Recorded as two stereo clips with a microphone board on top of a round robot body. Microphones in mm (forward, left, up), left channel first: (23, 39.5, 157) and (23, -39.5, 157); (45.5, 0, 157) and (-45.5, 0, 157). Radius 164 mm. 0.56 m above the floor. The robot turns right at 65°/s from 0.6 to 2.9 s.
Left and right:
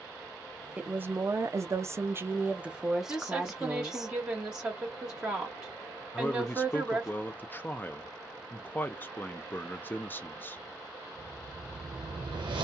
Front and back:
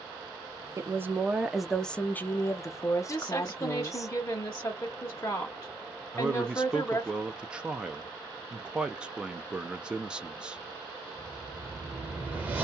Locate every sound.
0.8 s a woman speaking: 150° right, 0.6 m; by 4.1 s 10° right, 0.6 m
3.1 s a woman speaking: 15° right, 1.5 m
6.1 s a man speaking: 110° left, 0.6 m
11.2 s a whoosh: 110° right, 0.5 m